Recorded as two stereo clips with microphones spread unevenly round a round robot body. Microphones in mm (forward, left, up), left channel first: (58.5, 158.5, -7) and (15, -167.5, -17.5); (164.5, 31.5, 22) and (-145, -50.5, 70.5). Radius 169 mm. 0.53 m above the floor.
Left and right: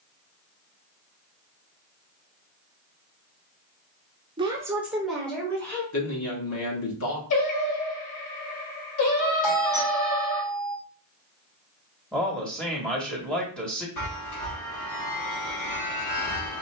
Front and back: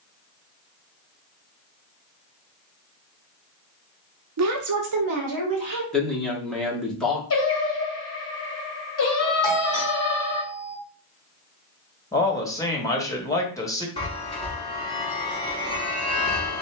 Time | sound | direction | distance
4.4 | a woman speaking | 160° right | 0.9 m
5.9 | a man speaking | 90° left | 1.5 m
7.3 | singing | 50° left | 1.9 m
9.4 | a doorbell | 115° left | 3 m
12.1 | a man speaking | 5° right | 1.2 m
14.0 | a chime | 75° left | 1.6 m